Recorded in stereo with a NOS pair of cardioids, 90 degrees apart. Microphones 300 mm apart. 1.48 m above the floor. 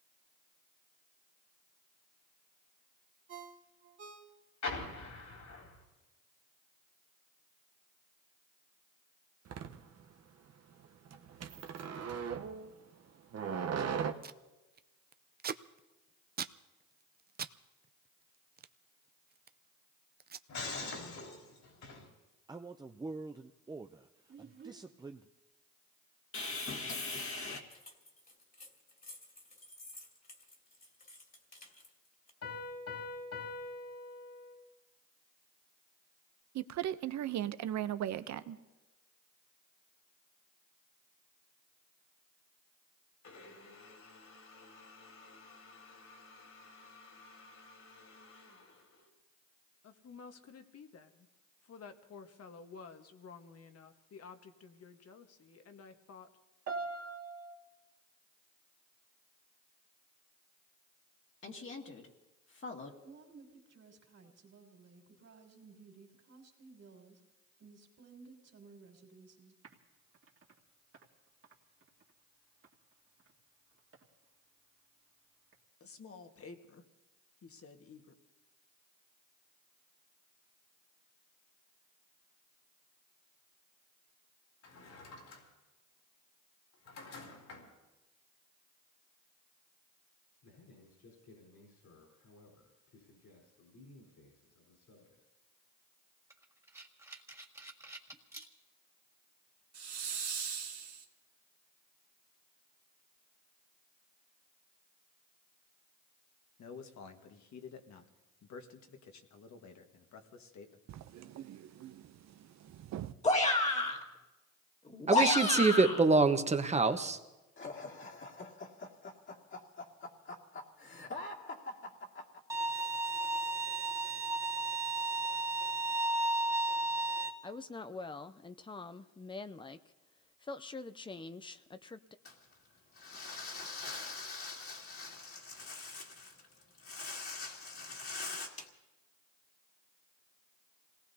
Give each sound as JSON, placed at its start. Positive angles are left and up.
{"t": 3.3, "sound": "a ringtone", "azimuth_deg": -45, "distance_m": 2.5}
{"t": 4.6, "sound": "an explosion", "azimuth_deg": 65, "distance_m": 3.5}
{"t": 9.4, "sound": "a door slam", "azimuth_deg": -60, "distance_m": 1.0}
{"t": 14.2, "sound": "tape being pulled", "azimuth_deg": -35, "distance_m": 0.5}
{"t": 20.5, "sound": "breaking glass", "azimuth_deg": 65, "distance_m": 4.5}
{"t": 22.5, "sound": "a man speaking", "azimuth_deg": -15, "distance_m": 0.5}
{"t": 24.3, "sound": "a child speaking", "azimuth_deg": -45, "distance_m": 3.0}
{"t": 26.3, "sound": "sawing", "azimuth_deg": 45, "distance_m": 2.0}
{"t": 27.7, "sound": "keys jangling", "azimuth_deg": 30, "distance_m": 2.5}
{"t": 32.4, "sound": "a piano", "azimuth_deg": 60, "distance_m": 4.0}
{"t": 36.5, "sound": "a woman speaking", "azimuth_deg": -70, "distance_m": 0.8}
{"t": 43.2, "sound": "a blender", "azimuth_deg": 65, "distance_m": 3.5}
{"t": 49.8, "sound": "a woman speaking", "azimuth_deg": 55, "distance_m": 1.4}
{"t": 56.7, "sound": "a piano", "azimuth_deg": -55, "distance_m": 2.5}
{"t": 61.4, "sound": "a woman speaking", "azimuth_deg": 40, "distance_m": 2.0}
{"t": 63.0, "sound": "a woman speaking", "azimuth_deg": -55, "distance_m": 3.5}
{"t": 69.6, "sound": "typing on a keyboard", "azimuth_deg": -50, "distance_m": 2.0}
{"t": 75.8, "sound": "a woman speaking", "azimuth_deg": 50, "distance_m": 1.6}
{"t": 84.6, "sound": "a drawer", "azimuth_deg": 70, "distance_m": 4.0}
{"t": 90.4, "sound": "a man speaking", "azimuth_deg": 65, "distance_m": 4.5}
{"t": 96.3, "sound": "breathing", "azimuth_deg": -10, "distance_m": 1.8}
{"t": 99.7, "sound": "a hiss", "azimuth_deg": -60, "distance_m": 2.0}
{"t": 106.6, "sound": "a man speaking", "azimuth_deg": 65, "distance_m": 1.7}
{"t": 110.9, "sound": "writing", "azimuth_deg": -65, "distance_m": 0.7}
{"t": 113.2, "sound": "a shout", "azimuth_deg": 25, "distance_m": 1.9}
{"t": 115.1, "sound": "a man speaking", "azimuth_deg": -20, "distance_m": 1.2}
{"t": 117.6, "sound": "laughter", "azimuth_deg": 40, "distance_m": 2.5}
{"t": 122.5, "sound": "a violin", "azimuth_deg": -10, "distance_m": 1.4}
{"t": 127.4, "sound": "a woman speaking", "azimuth_deg": 15, "distance_m": 0.5}
{"t": 132.2, "sound": "crumpling", "azimuth_deg": 45, "distance_m": 2.5}
{"t": 138.6, "sound": "a snare drum", "azimuth_deg": 25, "distance_m": 2.0}